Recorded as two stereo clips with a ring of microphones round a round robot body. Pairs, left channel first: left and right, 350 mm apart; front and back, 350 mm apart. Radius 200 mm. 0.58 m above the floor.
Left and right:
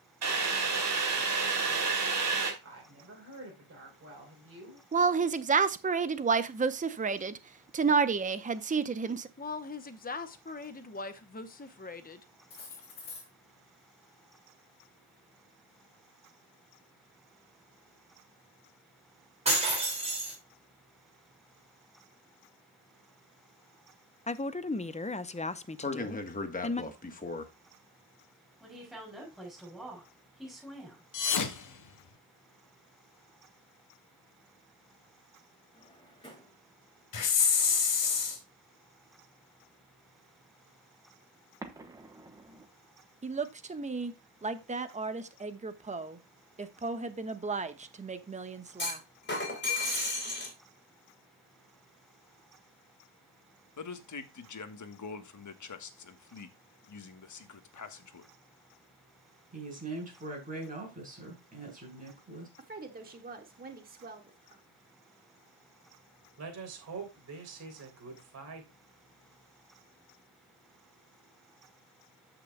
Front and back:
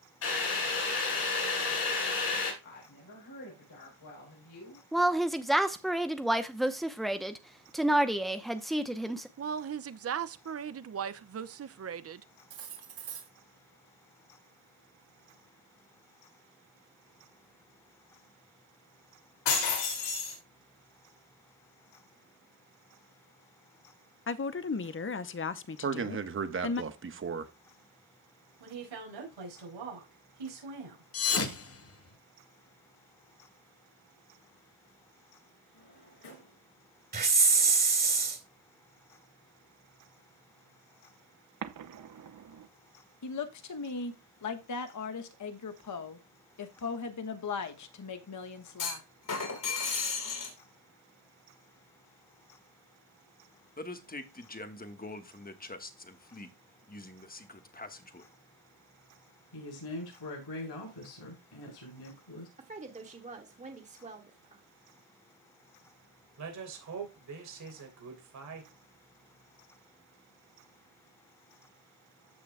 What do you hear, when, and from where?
0.2 s boiling: 50° right, 4.5 m
2.6 s a woman speaking: 40° right, 3.5 m
4.9 s a woman speaking: 90° right, 0.7 m
9.4 s a woman speaking: 145° left, 0.8 m
12.5 s cutlery clinking: 155° left, 3 m
19.4 s breaking glass: 15° right, 5.5 m
24.3 s a woman speaking: 30° left, 0.7 m
25.8 s a man speaking: 145° left, 1.1 m
28.6 s a woman speaking: straight behind, 6 m
31.1 s a thud: 50° left, 1.2 m
35.7 s a drawer: 15° left, 7 m
37.1 s a hiss: 120° left, 3 m
41.6 s an explosion: 170° right, 0.8 m
43.2 s a woman speaking: 25° right, 1.1 m
48.8 s a clunk: 30° left, 3 m
53.8 s a man speaking: 65° left, 1.3 m
59.5 s a woman speaking: 25° right, 5.5 m
62.6 s a woman speaking: 130° right, 1.3 m
66.4 s a man speaking: 135° right, 3 m